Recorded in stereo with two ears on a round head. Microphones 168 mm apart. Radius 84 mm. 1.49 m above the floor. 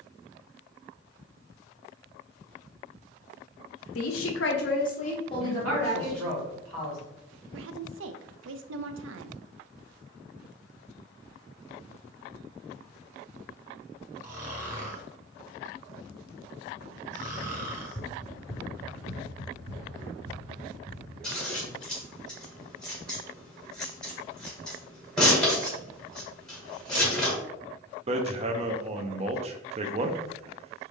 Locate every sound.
4.0 s a woman speaking: 85° left, 1.0 m; by 6.3 s 5° left (ahead or behind), 1.6 m
5.4 s a man speaking: 85° right, 2 m
7.5 s a woman speaking: 75° right (ahead or behind), 0.5 m
14.2 s snoring: 45° right (ahead or behind), 2.5 m
17.7 s running footsteps: 35° left (ahead or behind), 1.8 m; by 21.0 s 35° right (ahead or behind), 2.5 m
21.2 s scissors: 5° left (ahead or behind), 2 m
28.1 s hammering: 35° right (ahead or behind), 0.5 m